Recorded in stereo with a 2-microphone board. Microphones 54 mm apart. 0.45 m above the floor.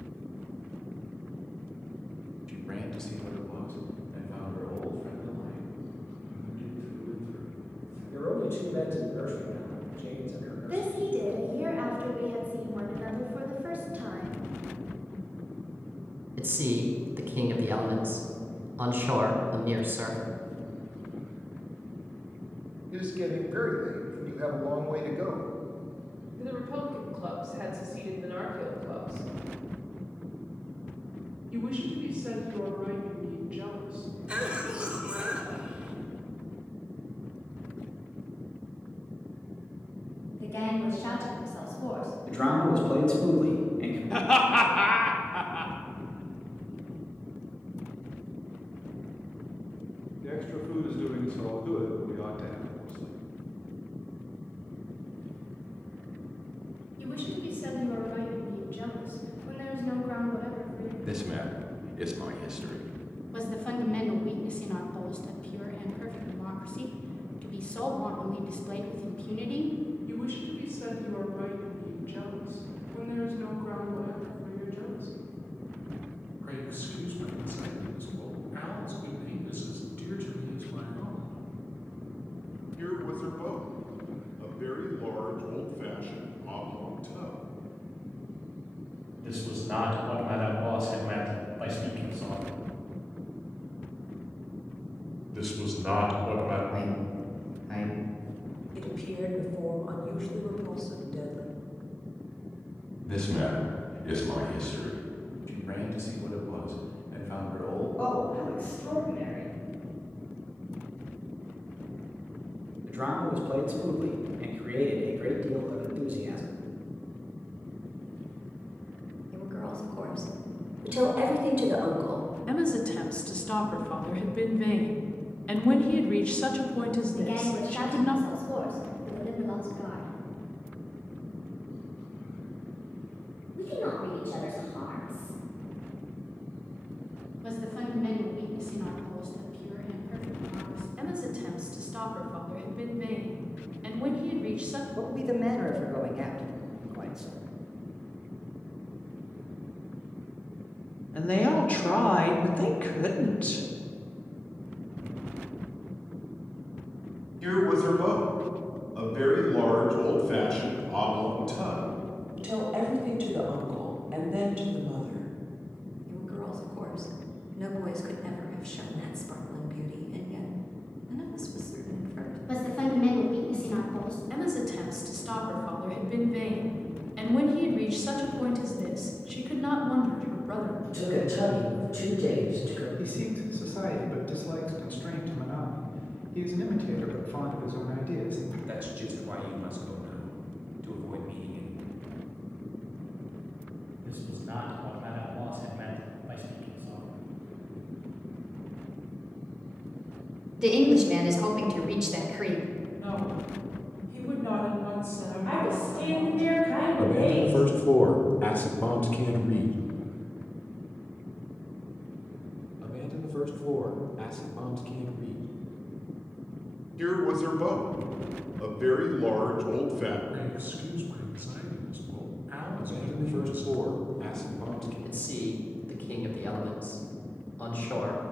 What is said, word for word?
She ran to see what it was and found her old friend Elaine, who knew through and through. There were only two beds in the nursery now, Jane's and her nursery. This he did a year after we had seen one another for the first time. At sea, the king of the elements. On shore, a mere servant. It is getting very late, and you have a long way to go. The Republican clubs had seceded monarchical clubs. You wish it to be said you are right in being jealous. The gang was shouting themselves hoarse. The drama was played smoothly and The extra food is doing us all good, but we ought to have more sleep. You wish it to be said you are right in being jealous, when there is no ground whatever for you. This matter is my history. Was the fundamental weakness in our boast of pure and perfect democracy to be so wantonly displayed with impunity? You wish it to be said you are right in being jealous, when there is no ground whatever for your jealousy. Pray excuse my excitement. Alan's good name is as dear to me as my own. Here was her boat, a very large, old-fashioned oblong tub. This was not what Madame Boss had meant by speaking so. This was not what Madame... I... I... It appeared to form unusually repulsive and deadly. This matter is my history. She ran to see what it was and found her old... Oh, how extraordinary. The drama was played smoothly and created a great deal of enthusiasm. They were girls, of course. We tell everything to the uncle. Emma's attempts to stop her father had been vain, and when he had reached such a point as the this, gang was shouting themselves hoarse with the Limberlost guard. We cannot read each other's hearts. Was the fundamental weakness in our post of pure and perfect democracy? Emma's attempts to stop her father had been vain, and when he had reached such... What would be the manner of her going out? Quite so. And they all tried, but they couldn't. Here was her boat, a very large, old-fashioned, oblong tub. Tell everything to the uncle, and then to the mother. They were girls, of course. No boys could ever have shown that sparkling beauty, and yet none of this was certain at first. Was the fundamental weakness in our post? Emma's attempts to stop her father had been vain, and when he had reached such a point as this, she could not wonder at her brother. It took a tugging of two days to go. He seeks society, but dislikes constraint and monotony. He is an imitator, but fond of his own ideas. That's just why you must go now, to avoid meeting him. This was not what Madame Boss had meant by speaking so. The Englishman is hoping to reach that creek. No, he would not at once say. I was standing there kind of amazed. On the first floor, acid bombs can't read. Abandon the first floor, acid bombs can't read. Here was her boat, a very large, old-fashioned... Excuse my anxiety, Miss Bull. Alan's on the first floor, acid bombs can't... At sea, the king of the elements. On shore,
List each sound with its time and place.
2.5 s a man speaking: 15° right (ahead or behind), 1.0 m; by 8.0 s 65° left (ahead or behind), 4.5 m
8.1 s a man speaking: 55° left (ahead or behind), 2 m
10.7 s a woman speaking: 30° right (ahead or behind), 1.3 m
16.4 s a man speaking: 45° right (ahead or behind), 1.0 m
22.9 s a man speaking: 20° right (ahead or behind), 1.3 m
26.4 s a woman speaking: 5° right (ahead or behind), 1.5 m
31.5 s a woman speaking: 10° right (ahead or behind), 1.3 m
34.3 s a cough: 20° right (ahead or behind), 0.8 m
40.4 s a woman speaking: 55° left (ahead or behind), 2.5 m
42.3 s a man speaking: 20° left (ahead or behind), 1.8 m
44.1 s laughter: 15° left (ahead or behind), 0.7 m
50.2 s a man speaking: 25° left (ahead or behind), 0.7 m
57.0 s a woman speaking: 45° left (ahead or behind), 1.9 m
61.0 s a man speaking: 10° right (ahead or behind), 0.8 m
63.3 s a woman speaking: 25° left (ahead or behind), 0.9 m
70.1 s a woman speaking: 45° left (ahead or behind), 1.7 m
76.4 s a man speaking: 40° left (ahead or behind), 1.6 m
82.8 s a man speaking: 30° left (ahead or behind), 1.2 m
89.2 s a man speaking: 20° left (ahead or behind), 2.0 m
95.3 s a man speaking: centre (ahead or behind), 1.5 m
96.7 s a man speaking: 15° left (ahead or behind), 2 m
98.8 s a woman speaking: 10° left (ahead or behind), 1.2 m
103.1 s a man speaking: 15° left (ahead or behind), 2.5 m
105.5 s a man speaking: 60° left (ahead or behind), 1.9 m
108.0 s a man speaking: 30° left (ahead or behind), 1.2 m
112.9 s a man speaking: 25° right (ahead or behind), 1.0 m
119.3 s a woman speaking: 20° left (ahead or behind), 1.2 m
120.8 s a woman speaking: 20° right (ahead or behind), 0.9 m
122.5 s a woman speaking: 20° left (ahead or behind), 0.7 m
127.2 s a woman speaking: 35° left (ahead or behind), 1.0 m
133.6 s a woman speaking: 40° left (ahead or behind), 1.0 m
137.4 s a woman speaking: 15° left (ahead or behind), 1.4 m
141.0 s a woman speaking: 25° right (ahead or behind), 1.0 m
145.0 s a man speaking: 10° right (ahead or behind), 0.8 m
151.1 s a woman speaking: 25° left (ahead or behind), 0.8 m
157.4 s a man speaking: 10° left (ahead or behind), 2 m
162.3 s a woman speaking: 20° right (ahead or behind), 1.8 m
166.1 s a woman speaking: 15° left (ahead or behind), 1.3 m
172.5 s a woman speaking: 20° left (ahead or behind), 0.9 m
174.3 s a woman speaking: centre (ahead or behind), 1.4 m
180.8 s a man speaking: 70° left (ahead or behind), 2.5 m
183.0 s a man speaking: 30° left (ahead or behind), 1.4 m
188.7 s a man speaking: 25° right (ahead or behind), 1.4 m
194.0 s a man speaking: 35° right (ahead or behind), 2.0 m
200.6 s a woman speaking: 10° right (ahead or behind), 1.1 m
203.0 s a woman speaking: 50° left (ahead or behind), 2 m
205.4 s a woman speaking: 40° left (ahead or behind), 2 m
207.0 s a man speaking: 35° left (ahead or behind), 0.9 m
212.8 s a man speaking: 10° left (ahead or behind), 1.0 m
217.0 s a man speaking: 5° right (ahead or behind), 1.0 m
220.3 s a man speaking: 35° right (ahead or behind), 0.9 m
222.8 s a man speaking: 10° left (ahead or behind), 1.1 m
225.1 s a man speaking: 35° left (ahead or behind), 1.2 m